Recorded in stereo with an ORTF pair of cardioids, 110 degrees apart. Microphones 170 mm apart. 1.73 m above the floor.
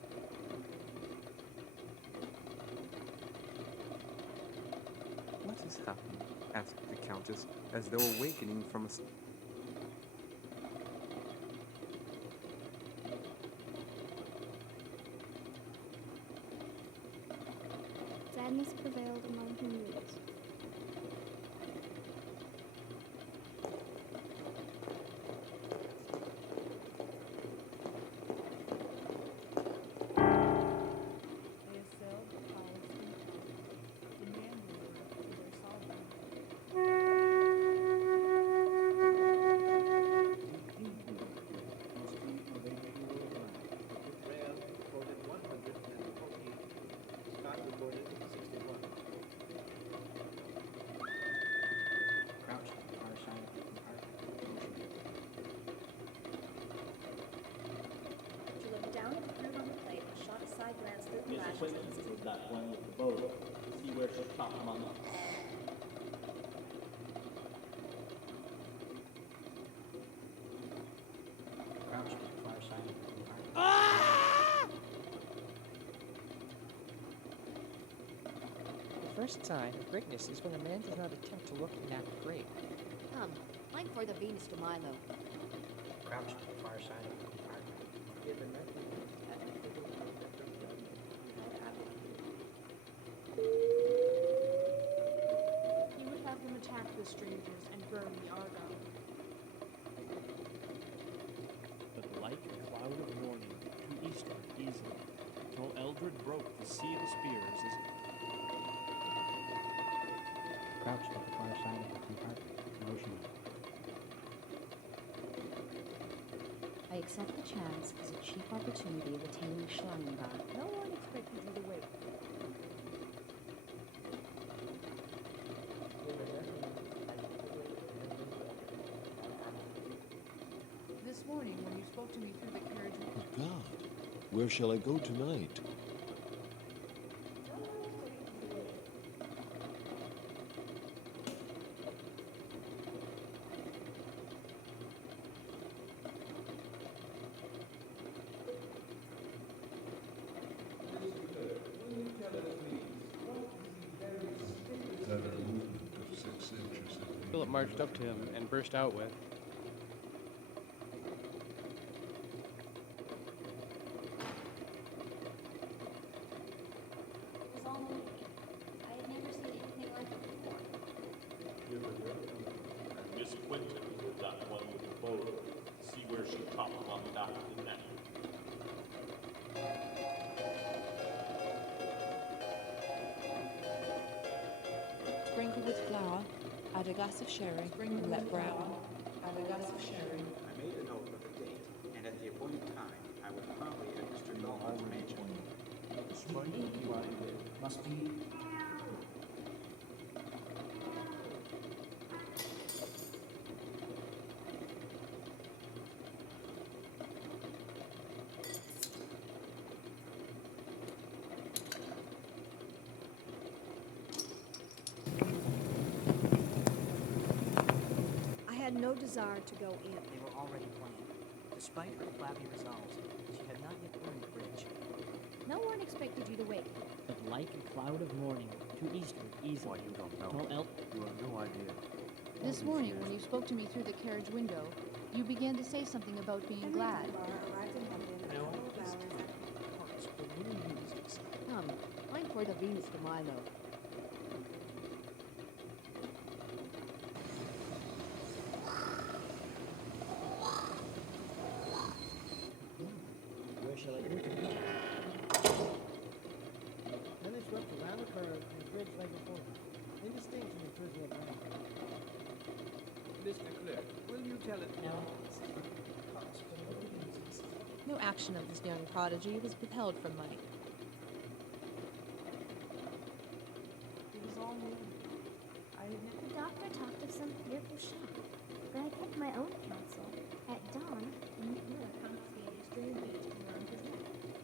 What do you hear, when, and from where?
5.4 s a man speaking: 15° left, 0.7 m
8.0 s breaking glass: 20° left, 5.5 m
18.3 s a woman speaking: 45° right, 0.9 m
23.6 s running footsteps: 40° left, 5.5 m
30.2 s a piano: 45° left, 0.7 m
31.6 s a woman speaking: 65° left, 1.1 m
36.7 s a flute: 60° right, 0.6 m
40.5 s a man speaking: 65° right, 3 m
44.2 s a man speaking: 55° right, 4 m
51.0 s a scream: 5° left, 0.9 m
52.3 s a man speaking: 65° left, 3 m
58.6 s a woman speaking: 55° right, 5 m
61.3 s a man speaking: 35° left, 3.5 m
65.0 s a squeak: 30° right, 5 m
71.8 s a man speaking: 35° right, 4.5 m
73.5 s a scream: 40° left, 0.6 m
79.0 s a man speaking: 40° right, 0.6 m
83.1 s a woman speaking: 45° right, 1.1 m
86.0 s a man speaking: 5° right, 5.5 m
88.2 s a man speaking: 65° right, 2.5 m
93.4 s an explosion: 55° right, 1.4 m
96.0 s a woman speaking: 25° right, 2 m
102.0 s a man speaking: 45° right, 0.7 m
106.8 s a flute: 10° left, 5.5 m
110.7 s a man speaking: 40° left, 0.8 m
116.9 s a woman speaking: 5° right, 2 m
120.5 s a man speaking: 15° right, 0.6 m
126.0 s a man speaking: 25° left, 7.5 m
131.0 s a woman speaking: 15° left, 2 m
133.2 s a man speaking: 40° left, 0.5 m
137.4 s a man speaking: 25° left, 7.5 m
141.3 s a snare drum: 40° left, 1.5 m
148.5 s a cowbell: 5° right, 3 m
150.7 s a man speaking: 15° left, 8.5 m
154.4 s a man speaking: 45° right, 8 m
157.3 s a man speaking: 45° left, 0.5 m
164.2 s a gunshot: 10° left, 3 m
167.4 s a woman speaking: 35° left, 5.5 m
171.7 s a man speaking: 5° right, 8.5 m
173.1 s a man speaking: 30° right, 5.5 m
179.6 s a ringtone: 45° left, 10 m
185.3 s a woman speaking: 40° left, 0.8 m
187.7 s a woman speaking: 65° left, 9.5 m
190.4 s a man speaking: 5° left, 4.5 m
194.3 s a man speaking: 45° right, 1.7 m
196.2 s a man speaking: 25° right, 9 m
198.2 s a cat meowing: 40° right, 5.5 m
202.4 s cutlery clinking: 25° left, 4 m
208.7 s a pop: 55° left, 3 m
215.1 s boiling: 55° left, 0.6 m
218.5 s a woman speaking: 55° right, 0.8 m
220.1 s a man speaking: straight ahead, 1.7 m
225.5 s a man speaking: 65° right, 0.6 m
227.1 s a man speaking: 40° right, 0.9 m
229.6 s a man speaking: 15° right, 1.9 m
232.4 s a woman speaking: 25° right, 0.7 m
236.6 s a woman speaking: 45° right, 5 m
238.3 s a man speaking: 55° left, 2 m
241.5 s a woman speaking: 60° left, 0.6 m
247.2 s laughter: 65° right, 1.2 m
252.6 s a man speaking: 45° right, 2.5 m
254.0 s a door slam: 65° right, 3.5 m
257.2 s a man speaking: 40° left, 1.2 m
263.2 s a man speaking: 10° right, 2.0 m
264.8 s a man speaking: 35° left, 9 m
267.9 s a woman speaking: 30° right, 0.6 m
274.1 s a woman speaking: 20° left, 2 m
276.2 s a woman speaking: 15° right, 2.5 m
281.7 s a woman speaking: 55° right, 3.5 m